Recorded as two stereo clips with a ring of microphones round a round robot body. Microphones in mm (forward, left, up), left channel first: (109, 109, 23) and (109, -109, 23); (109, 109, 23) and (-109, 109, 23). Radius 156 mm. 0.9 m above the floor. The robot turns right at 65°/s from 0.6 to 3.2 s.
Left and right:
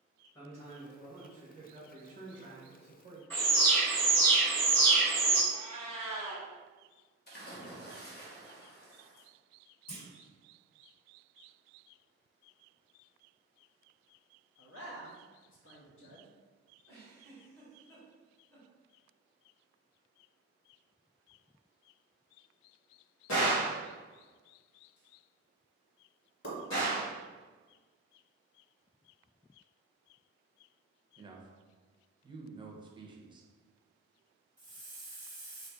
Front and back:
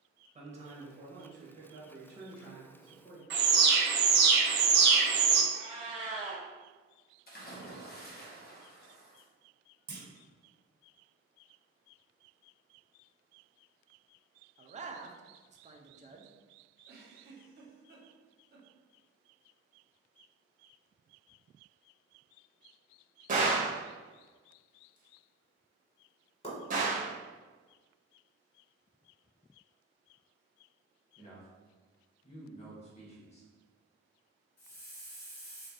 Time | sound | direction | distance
0.3 | a man speaking | 155° left | 0.8 m
3.3 | an alarm | 165° left | 0.7 m
5.5 | a cat meowing | 120° left | 1.8 m
7.3 | a splash | 45° left | 0.9 m
9.9 | a clunk | 115° left | 1.7 m
14.6 | a man speaking | 120° left | 0.6 m
16.9 | a giggle | 165° left | 1.0 m
23.3 | a gunshot | 130° left | 1.1 m
26.4 | a pop | 60° left | 1.7 m
31.2 | a man speaking | 35° right | 0.7 m
34.6 | a hiss | 25° left | 1.0 m